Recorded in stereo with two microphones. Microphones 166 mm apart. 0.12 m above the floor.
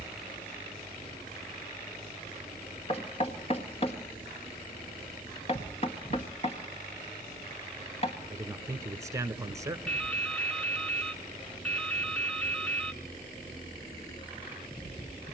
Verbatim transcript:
I did not think you would stand upon the surface.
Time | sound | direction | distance
2.9 | knocking | 40° left (ahead or behind) | 1.5 m
8.3 | a man speaking | 20° right (ahead or behind) | 1.2 m
9.9 | dripping | 5° left (ahead or behind) | 1.6 m